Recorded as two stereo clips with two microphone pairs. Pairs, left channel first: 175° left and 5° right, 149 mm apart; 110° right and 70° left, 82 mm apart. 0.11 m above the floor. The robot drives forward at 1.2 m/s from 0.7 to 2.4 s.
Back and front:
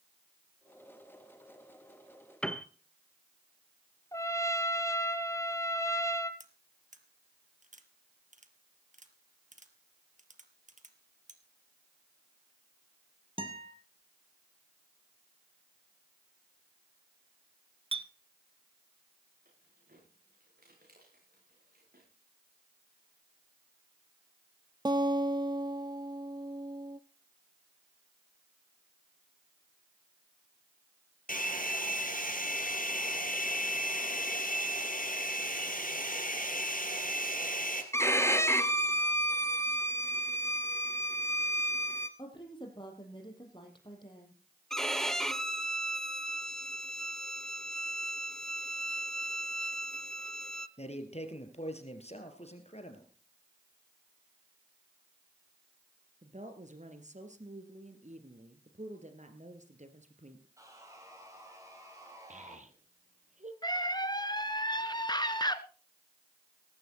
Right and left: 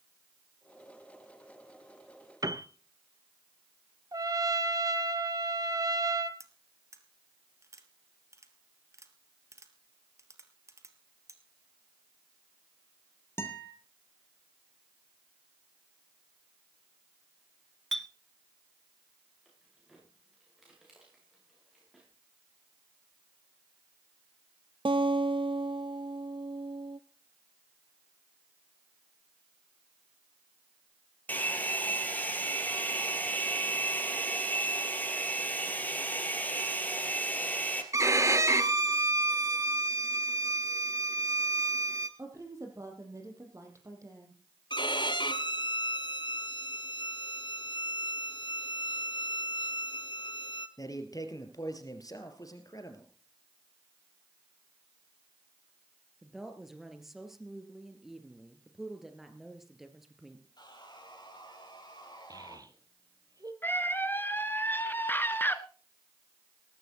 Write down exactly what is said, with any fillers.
Openings above emitted the light by day. That he had taken the poison himself was incredible. The belt was running so smoothly and evenly, the poodle did not notice the difference between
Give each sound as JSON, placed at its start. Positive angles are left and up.
{"t": 2.4, "sound": "a piano", "azimuth_deg": 95, "distance_m": 0.8}
{"t": 4.1, "sound": "a trumpet", "azimuth_deg": 110, "distance_m": 1.0}
{"t": 6.4, "sound": "cutlery clinking", "azimuth_deg": 15, "distance_m": 1.6}
{"t": 13.4, "sound": "a guitar", "azimuth_deg": -55, "distance_m": 2.5}
{"t": 17.9, "sound": "a clink", "azimuth_deg": -25, "distance_m": 0.9}
{"t": 19.4, "sound": "keys jangling", "azimuth_deg": -20, "distance_m": 8.5}
{"t": 24.9, "sound": "a guitar", "azimuth_deg": 60, "distance_m": 0.7}
{"t": 31.3, "sound": "a hair dryer", "azimuth_deg": 180, "distance_m": 2.5}
{"t": 37.9, "sound": "a violin", "azimuth_deg": 110, "distance_m": 1.0}
{"t": 42.2, "sound": "a woman speaking", "azimuth_deg": 120, "distance_m": 4.5}
{"t": 44.7, "sound": "a violin", "azimuth_deg": -100, "distance_m": 1.0}
{"t": 50.8, "sound": "a man speaking", "azimuth_deg": -150, "distance_m": 3.0}
{"t": 56.2, "sound": "a woman speaking", "azimuth_deg": -20, "distance_m": 2.5}
{"t": 60.6, "sound": "sawing", "azimuth_deg": -75, "distance_m": 6.0}
{"t": 62.3, "sound": "a child speaking", "azimuth_deg": 25, "distance_m": 2.5}
{"t": 63.6, "sound": "a scream", "azimuth_deg": -155, "distance_m": 1.2}